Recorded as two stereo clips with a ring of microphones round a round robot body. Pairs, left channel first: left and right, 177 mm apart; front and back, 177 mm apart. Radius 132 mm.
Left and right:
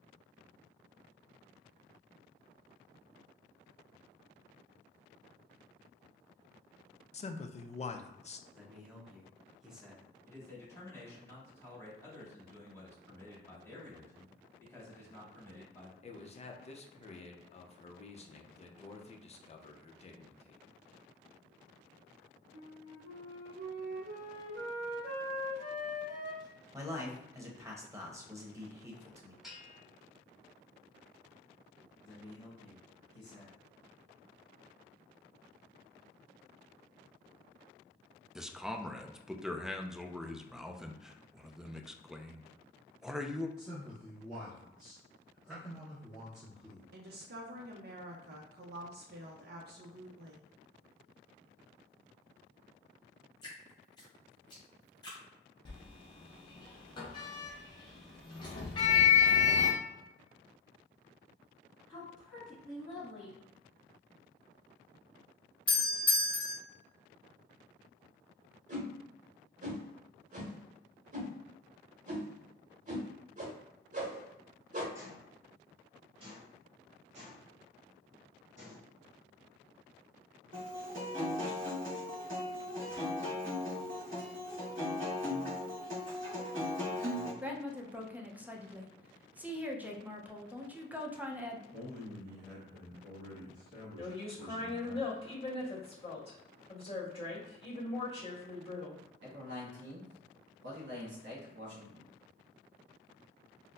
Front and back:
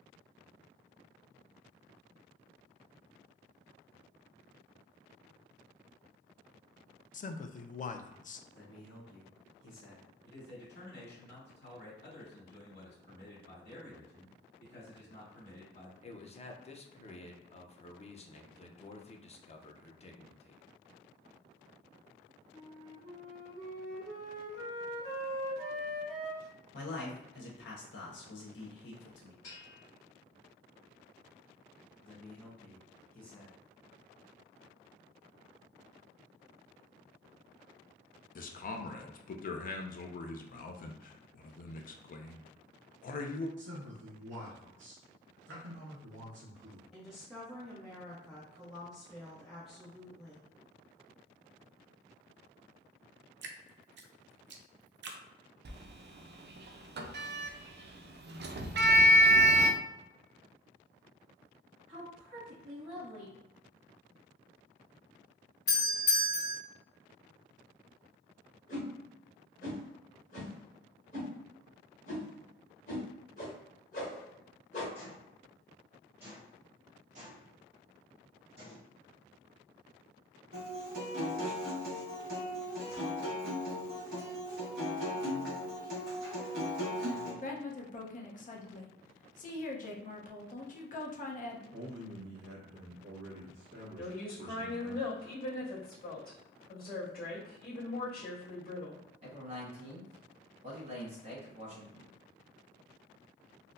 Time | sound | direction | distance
7.1 | a man speaking | 40° left | 0.5 m
8.5 | a man speaking | 5° right | 1.0 m
10.2 | a man speaking | 15° left | 1.9 m
16.0 | a man speaking | 45° left | 0.7 m
22.5 | a flute | 165° right | 1.5 m
26.7 | a man speaking | 15° right | 1.2 m
29.4 | a bell | straight ahead | 1.2 m
32.0 | a man speaking | 70° left | 1.0 m
38.4 | a man speaking | 5° right | 0.5 m
43.6 | a man speaking | straight behind | 1.8 m
46.9 | a woman speaking | 90° right | 0.6 m
53.4 | dripping | 160° left | 0.6 m
55.6 | a sliding door | 160° left | 0.5 m
61.9 | a woman speaking | straight behind | 1.4 m
65.7 | a doorbell | 30° left | 1.9 m
68.7 | a whoosh | 55° right | 0.9 m
75.0 | footsteps | 30° right | 1.1 m
80.5 | a guitar | 155° right | 1.8 m
87.4 | a woman speaking | 10° right | 0.7 m
91.7 | a man speaking | 160° right | 1.5 m
94.0 | a woman speaking | 35° left | 1.7 m
99.2 | a man speaking | 115° right | 1.4 m